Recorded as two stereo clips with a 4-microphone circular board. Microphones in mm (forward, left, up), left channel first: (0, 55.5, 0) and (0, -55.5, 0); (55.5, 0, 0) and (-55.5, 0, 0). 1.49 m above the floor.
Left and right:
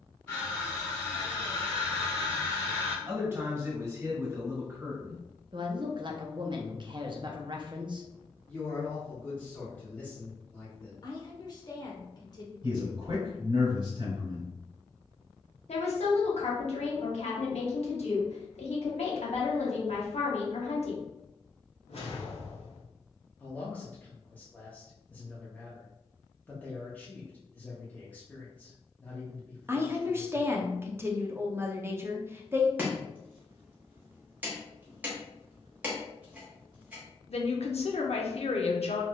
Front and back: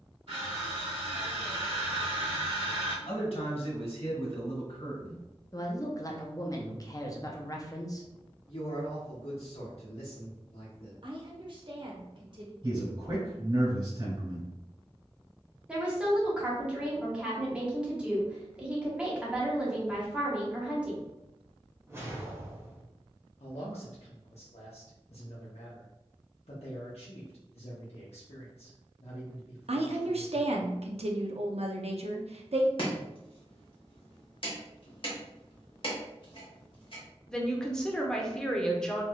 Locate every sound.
0.3 s crushing: 160° left, 2.0 m
3.0 s a man speaking: 20° right, 1.4 m
5.5 s a woman speaking: 50° right, 0.6 m
8.5 s a man speaking: 15° left, 0.9 m
11.0 s a woman speaking: 140° left, 0.9 m
12.6 s a man speaking: 125° right, 1.7 m
15.7 s a woman speaking: 100° left, 1.0 m
21.9 s a whoosh: 115° left, 1.0 m
23.4 s a man speaking: 15° left, 0.7 m
29.7 s a woman speaking: 155° right, 0.5 m
32.8 s chopping: 20° right, 1.0 m
37.3 s a woman speaking: 85° left, 0.6 m